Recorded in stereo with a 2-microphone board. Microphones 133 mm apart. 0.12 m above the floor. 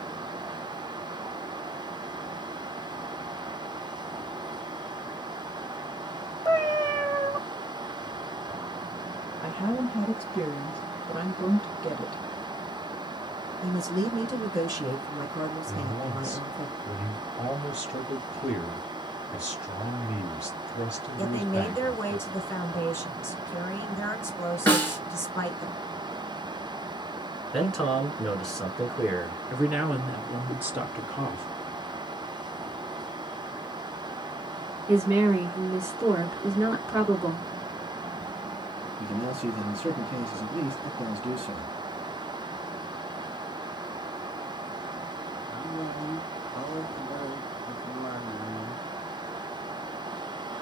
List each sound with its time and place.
6.5 s a cat meowing: 35° right (ahead or behind), 1.3 m
9.4 s a woman speaking: 10° left (ahead or behind), 1.2 m
13.6 s a woman speaking: 30° right (ahead or behind), 1.7 m
15.7 s a man speaking: 10° right (ahead or behind), 2.5 m
21.2 s a woman speaking: 20° left (ahead or behind), 1.2 m
24.7 s a snare drum: 15° left (ahead or behind), 1.2 m
27.5 s a man speaking: centre (ahead or behind), 1.6 m
29.5 s a man speaking: 15° right (ahead or behind), 1.7 m
34.9 s a woman speaking: 20° right (ahead or behind), 1.8 m
39.0 s a man speaking: 45° right (ahead or behind), 1.7 m
45.5 s a man speaking: 25° right (ahead or behind), 2 m